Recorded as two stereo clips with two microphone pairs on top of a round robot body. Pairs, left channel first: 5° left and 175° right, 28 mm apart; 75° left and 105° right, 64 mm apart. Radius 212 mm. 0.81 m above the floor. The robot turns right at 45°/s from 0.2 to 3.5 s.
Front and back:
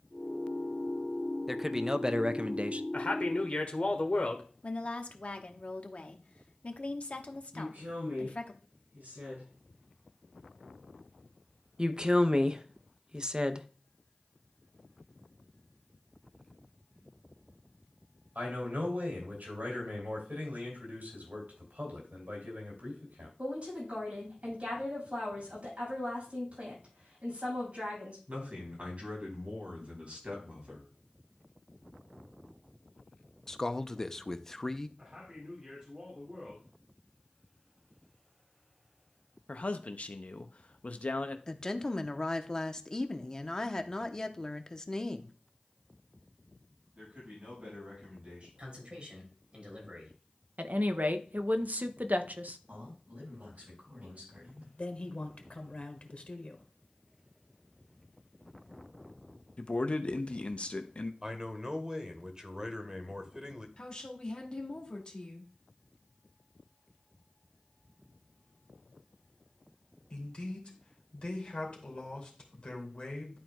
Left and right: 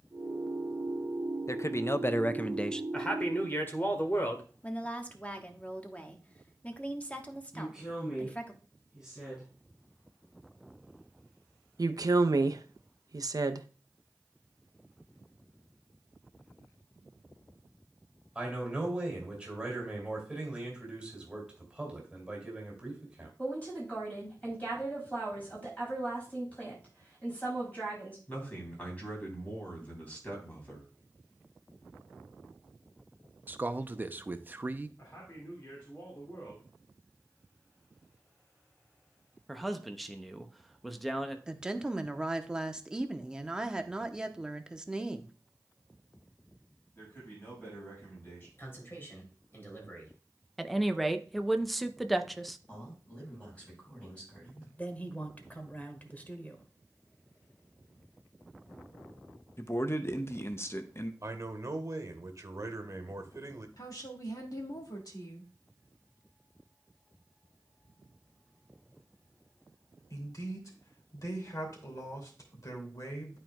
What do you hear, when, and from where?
1.5 s a man speaking: 90° left, 0.6 m; by 2.8 s 155° left, 0.6 m
2.9 s a man speaking: 5° left, 1.6 m; by 4.5 s 30° left, 1.6 m
4.6 s a woman speaking: 15° left, 1.2 m
7.5 s a woman speaking: 170° left, 5.5 m
11.8 s a woman speaking: 110° right, 0.7 m
18.4 s a man speaking: straight behind, 2.5 m
23.4 s a woman speaking: 145° left, 5.5 m
28.3 s a man speaking: 145° left, 3.5 m
33.5 s a man speaking: 50° right, 0.8 m
35.0 s a man speaking: 130° left, 2 m
39.5 s a man speaking: 10° right, 0.8 m
41.5 s a woman speaking: 30° right, 1.0 m
47.0 s a man speaking: 140° left, 5.5 m
48.6 s a man speaking: 130° left, 3.5 m
50.6 s a woman speaking: 165° left, 0.7 m
52.7 s a man speaking: 150° left, 5 m
54.8 s a man speaking: 20° left, 1.6 m
59.6 s a man speaking: 35° left, 0.8 m
61.2 s a man speaking: 110° right, 1.5 m
63.8 s a woman speaking: 60° left, 1.7 m
70.1 s a man speaking: 50° left, 3 m